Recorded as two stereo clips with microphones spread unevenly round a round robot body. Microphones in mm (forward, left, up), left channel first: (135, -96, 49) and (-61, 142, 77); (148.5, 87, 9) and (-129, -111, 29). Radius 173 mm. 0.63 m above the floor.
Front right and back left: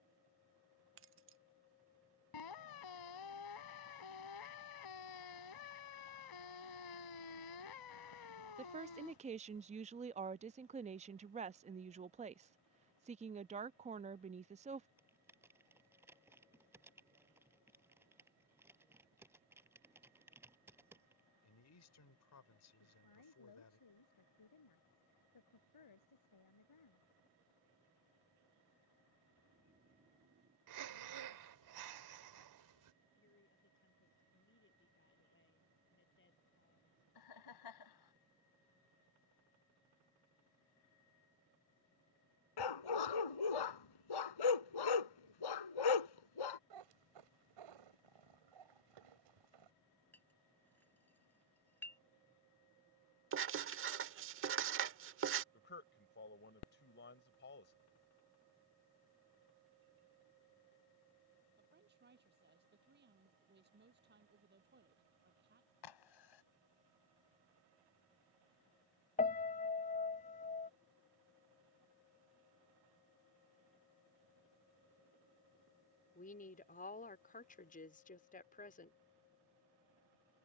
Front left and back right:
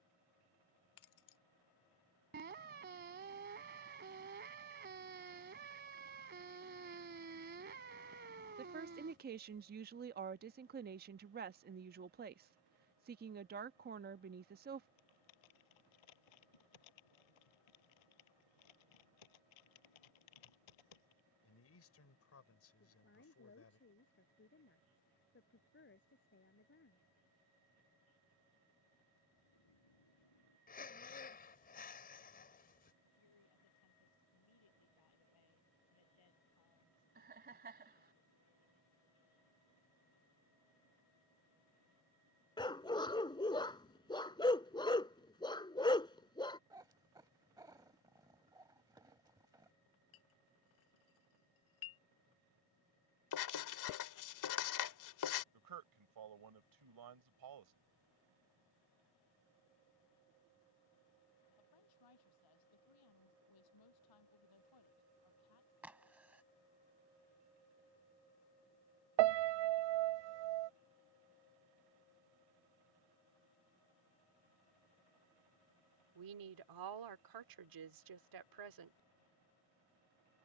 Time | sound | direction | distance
1.0 | keys jangling | 75° left | ?
2.3 | a squeak | 80° right | ?
8.6 | a woman speaking | 175° right | ?
15.0 | typing on a keyboard | 45° left | ?
21.4 | a man speaking | 15° right | ?
22.8 | a woman speaking | 25° right | ?
29.3 | snoring | 70° left | ?
30.7 | breathing | 100° left | ?
33.0 | a woman speaking | 5° left | ?
37.1 | laughter | 80° right | ?
42.6 | a dog barking | 45° right | ?
46.7 | a cat meowing | 135° left | ?
50.1 | a clink | 35° left | ?
53.3 | writing | 75° left | ?
55.5 | a man speaking | 110° right | ?
61.6 | a woman speaking | 70° left | ?
65.8 | a crack | 60° right | ?
69.2 | a piano | 120° right | ?
76.2 | a woman speaking | 115° right | ?